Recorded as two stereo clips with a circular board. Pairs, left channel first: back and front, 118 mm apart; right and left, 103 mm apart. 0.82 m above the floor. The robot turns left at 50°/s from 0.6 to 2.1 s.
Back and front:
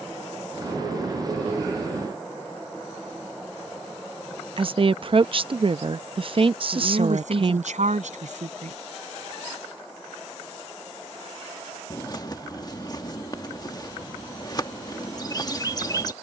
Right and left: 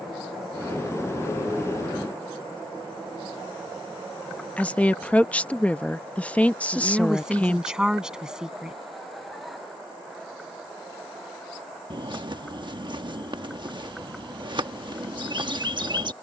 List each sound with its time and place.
4.6 s a woman speaking: 20° right
6.7 s a woman speaking: 5° left
11.9 s a bird: 125° left